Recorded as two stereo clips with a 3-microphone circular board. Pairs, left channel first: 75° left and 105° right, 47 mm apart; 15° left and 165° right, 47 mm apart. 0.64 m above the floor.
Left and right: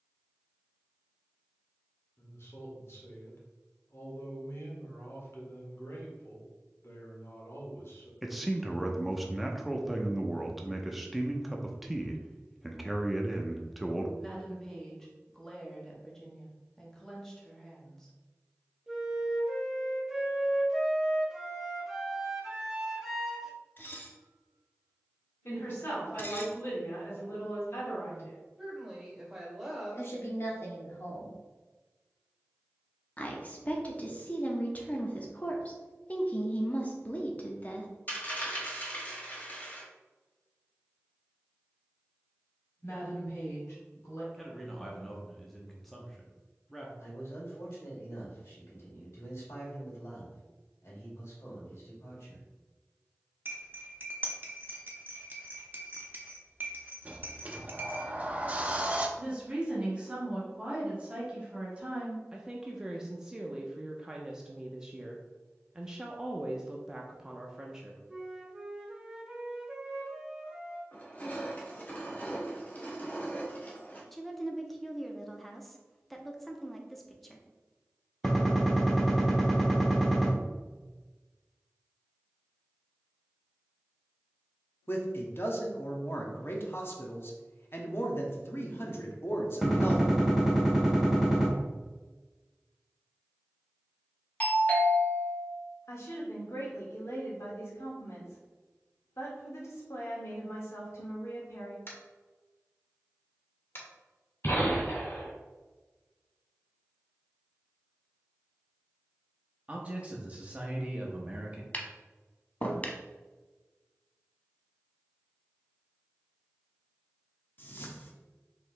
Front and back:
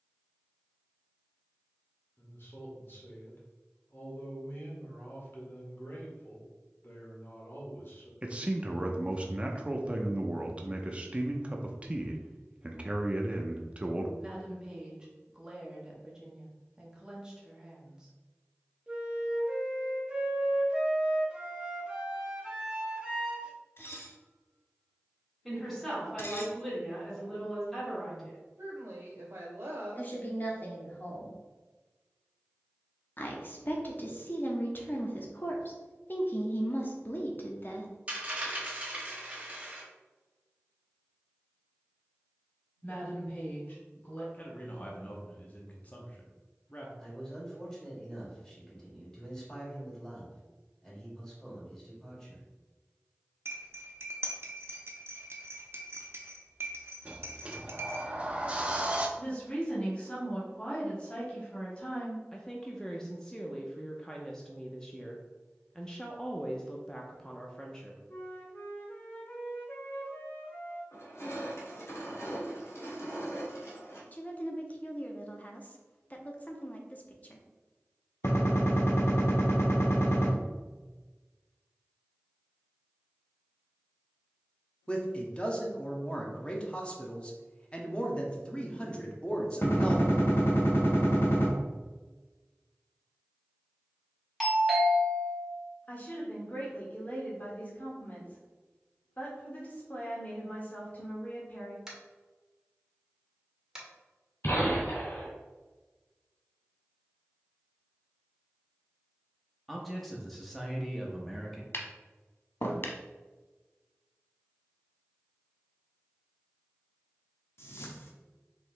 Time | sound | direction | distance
2.2 | a man speaking | 50° left | 1.4 m
8.2 | a man speaking | 170° left | 0.5 m
14.2 | a woman speaking | 145° left | 1.0 m
18.9 | a flute | 175° right | 0.8 m
23.8 | dishes clattering | 40° left | 0.7 m
25.4 | a woman speaking | 105° left | 1.6 m
28.6 | a woman speaking | 175° left | 1.7 m
30.0 | a woman speaking | 55° left | 1.2 m
33.2 | a woman speaking | 30° left | 0.8 m
38.1 | a dropped coin | 135° left | 1.3 m
42.8 | a woman speaking | 65° left | 2.0 m
44.3 | a man speaking | 10° right | 0.7 m
47.0 | a man speaking | 95° left | 2 m
53.5 | cutlery clinking | 145° right | 0.7 m
57.0 | a sliding door | 125° right | 0.5 m
59.2 | a woman speaking | 40° right | 1.3 m
62.3 | a woman speaking | 40° right | 0.5 m
68.1 | a flute | 30° right | 0.8 m
70.9 | crushing | 20° left | 1.2 m
74.1 | a woman speaking | 10° right | 0.7 m
78.2 | a gunshot | 10° right | 0.8 m
84.9 | a man speaking | 75° left | 0.9 m
89.6 | a gunshot | 20° right | 1.1 m
94.4 | a doorbell | 105° left | 1.5 m
95.9 | a woman speaking | 70° left | 1.5 m
101.9 | tapping | 120° left | 1.0 m
104.4 | a gunshot | 40° left | 1.9 m
109.7 | a man speaking | 65° right | 0.8 m
111.7 | tapping | 25° left | 0.7 m
117.6 | a whoosh | 35° left | 0.7 m